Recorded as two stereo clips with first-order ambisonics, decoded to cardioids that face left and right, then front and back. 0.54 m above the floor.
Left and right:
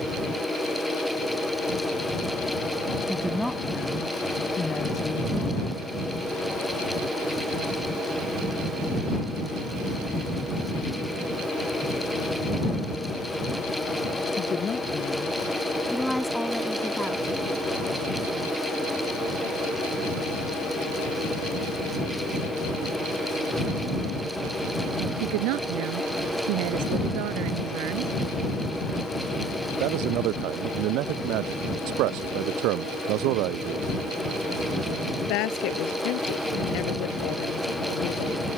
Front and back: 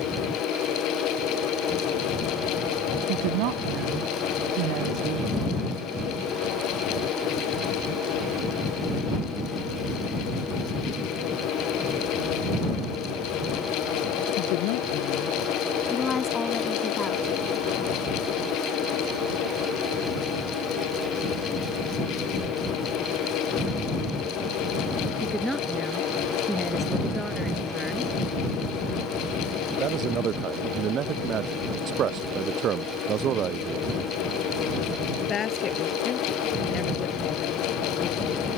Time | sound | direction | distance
3.1 | a woman speaking | 175° right | ?
14.4 | a woman speaking | 20° left | ?
15.9 | a woman speaking | 5° left | ?
25.2 | a woman speaking | 95° right | ?
29.8 | a man speaking | 125° right | ?
35.2 | a woman speaking | 60° left | ?